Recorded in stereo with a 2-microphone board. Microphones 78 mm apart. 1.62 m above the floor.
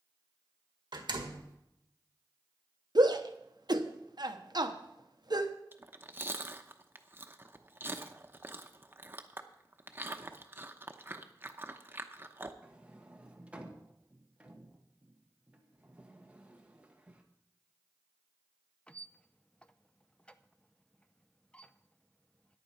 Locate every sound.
0.9 s a door slam: 70° right (ahead or behind), 1.6 m
3.0 s a shout: 60° right (ahead or behind), 1.2 m
5.7 s chewing: 25° right (ahead or behind), 0.8 m
12.6 s a sliding door: 15° right (ahead or behind), 1.3 m
18.9 s a squeak: 15° left (ahead or behind), 0.5 m